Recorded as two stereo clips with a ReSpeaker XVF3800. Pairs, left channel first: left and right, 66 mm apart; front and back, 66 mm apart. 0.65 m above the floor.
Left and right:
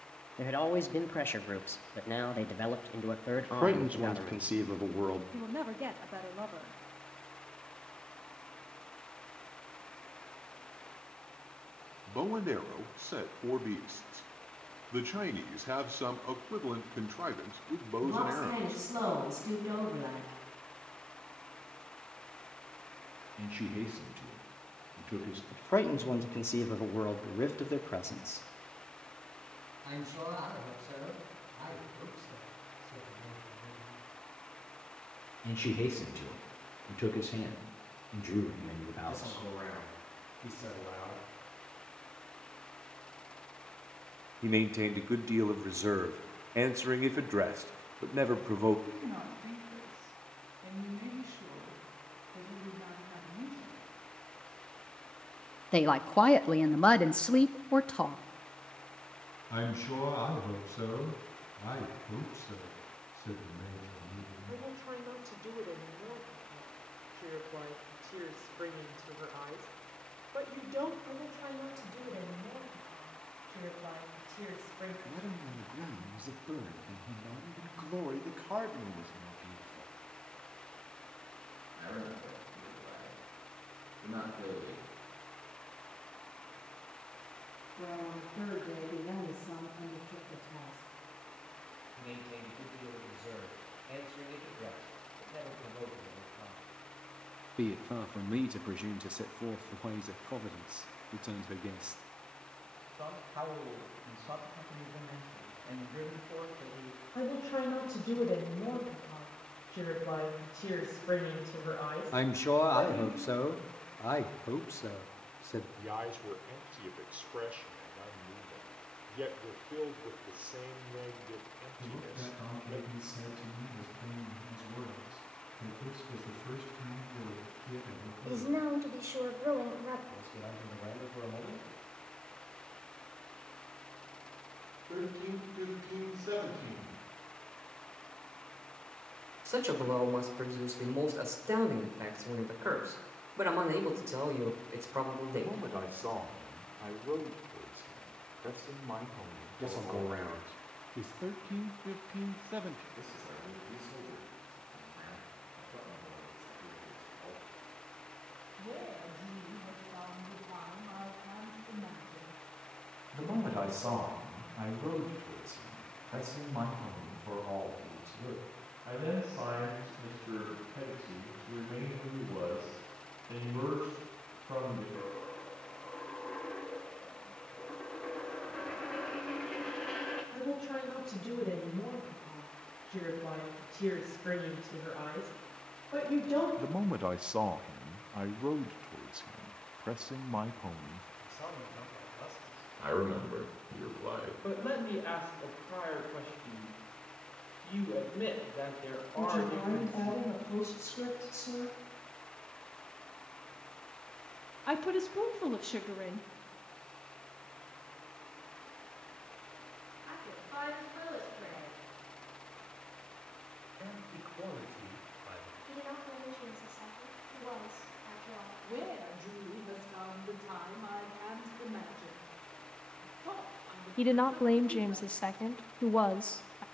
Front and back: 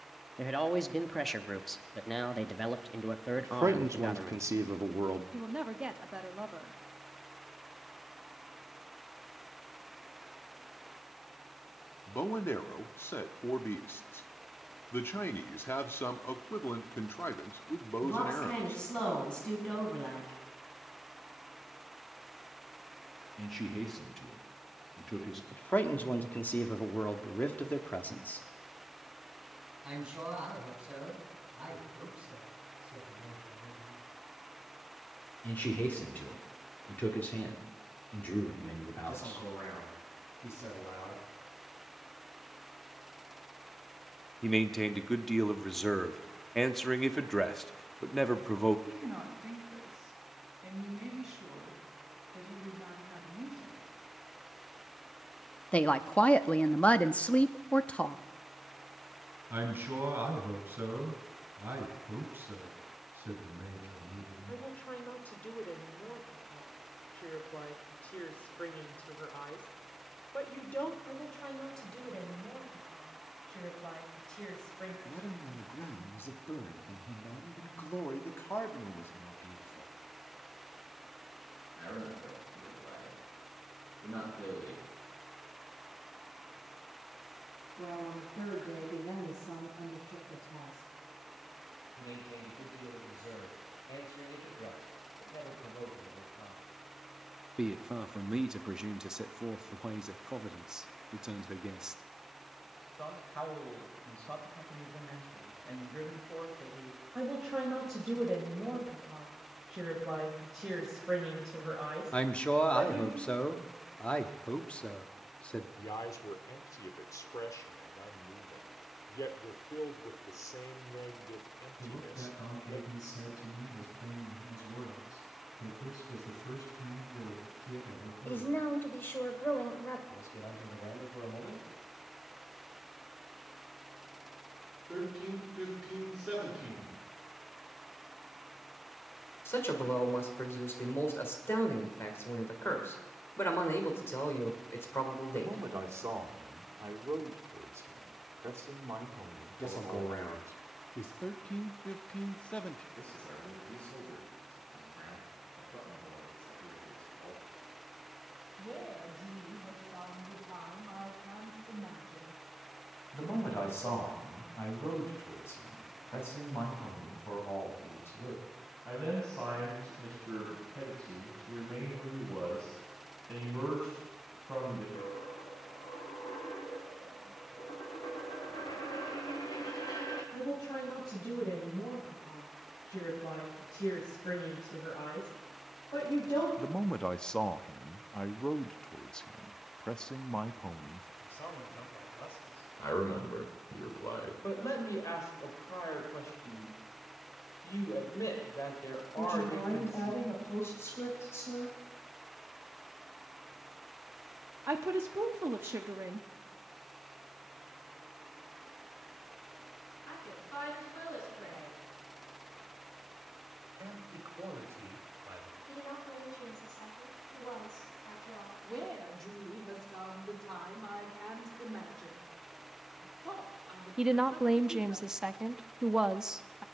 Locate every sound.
0.4 s a man speaking: 85° left, 0.7 m
3.4 s a man speaking: 150° right, 0.9 m
5.3 s a woman speaking: 110° right, 0.8 m
12.1 s a man speaking: 50° right, 0.9 m
18.0 s a woman speaking: 75° right, 5.5 m
23.4 s a man speaking: 85° right, 1.2 m
25.5 s a man speaking: 55° left, 1.1 m
29.8 s a man speaking: 105° right, 5 m
35.4 s a man speaking: 55° left, 1.8 m
39.1 s a man speaking: 45° left, 5 m
44.4 s a man speaking: 85° right, 0.8 m
48.9 s a woman speaking: 95° right, 3.5 m
55.7 s a woman speaking: 35° left, 0.5 m
59.5 s a man speaking: 120° left, 3 m
64.5 s a woman speaking: 65° right, 1.7 m
71.1 s a woman speaking: 80° right, 3.5 m
75.0 s a man speaking: 35° right, 1.2 m
81.8 s a man speaking: 75° right, 9 m
87.8 s a woman speaking: 35° left, 6.5 m
92.0 s a man speaking: 15° right, 2.5 m
97.6 s a man speaking: 115° right, 0.6 m
103.0 s a man speaking: 75° right, 3 m
107.2 s a woman speaking: 90° left, 3 m
112.1 s a man speaking: 65° left, 1.0 m
115.8 s a man speaking: 25° right, 1.4 m
121.8 s a man speaking: 20° right, 8 m
128.2 s a woman speaking: 55° right, 2 m
130.1 s a man speaking: 35° left, 3.5 m
134.9 s a man speaking: 90° right, 7.5 m
139.4 s a man speaking: 50° right, 2.5 m
145.3 s a man speaking: 145° right, 1.8 m
149.6 s a man speaking: 30° right, 1.1 m
151.2 s a man speaking: 55° right, 0.6 m
153.0 s a man speaking: 70° right, 7 m
158.6 s a woman speaking: 85° right, 3 m
163.1 s a man speaking: 50° right, 4.5 m
168.8 s a man speaking: 80° right, 4 m
174.9 s a dropped coin: 5° left, 4 m
180.3 s a woman speaking: 10° left, 4.5 m
186.6 s a man speaking: 55° right, 0.5 m
191.2 s a man speaking: 55° left, 3.5 m
192.8 s a man speaking: 35° right, 2 m
194.4 s a man speaking: 35° left, 3 m
199.2 s a woman speaking: 50° left, 3 m
204.7 s a woman speaking: 165° left, 0.8 m
210.1 s a woman speaking: 50° right, 7.5 m
213.8 s a man speaking: 135° right, 2.5 m
215.7 s a woman speaking: 20° right, 5 m
218.6 s a woman speaking: 80° right, 1.9 m
224.0 s a woman speaking: 115° left, 0.5 m